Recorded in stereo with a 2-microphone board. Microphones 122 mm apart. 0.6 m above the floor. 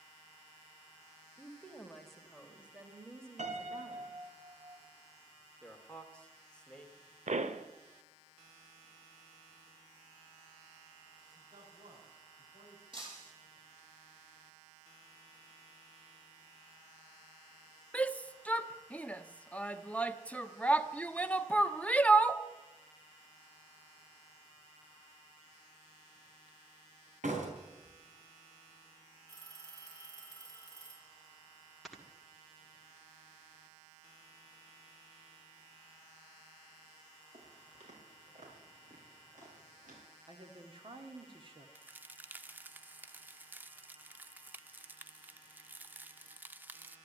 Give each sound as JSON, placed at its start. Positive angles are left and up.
{"t": 1.4, "sound": "a woman speaking", "side_deg": 15, "distance_m": 2.0}
{"t": 3.4, "sound": "a piano", "side_deg": -70, "distance_m": 2.5}
{"t": 5.6, "sound": "a man speaking", "side_deg": 10, "distance_m": 2.0}
{"t": 7.3, "sound": "a pop", "side_deg": -65, "distance_m": 0.8}
{"t": 11.3, "sound": "a man speaking", "side_deg": -70, "distance_m": 4.5}
{"t": 12.9, "sound": "breaking glass", "side_deg": -40, "distance_m": 4.5}
{"t": 17.9, "sound": "a shout", "side_deg": 10, "distance_m": 0.7}
{"t": 27.2, "sound": "a door slam", "side_deg": -80, "distance_m": 4.5}
{"t": 29.3, "sound": "a phone ringing", "side_deg": 35, "distance_m": 1.8}
{"t": 31.9, "sound": "snoring", "side_deg": 0, "distance_m": 1.7}
{"t": 37.3, "sound": "footsteps", "side_deg": -65, "distance_m": 6.5}
{"t": 40.3, "sound": "a man speaking", "side_deg": -40, "distance_m": 1.8}
{"t": 41.8, "sound": "a crack", "side_deg": -15, "distance_m": 0.5}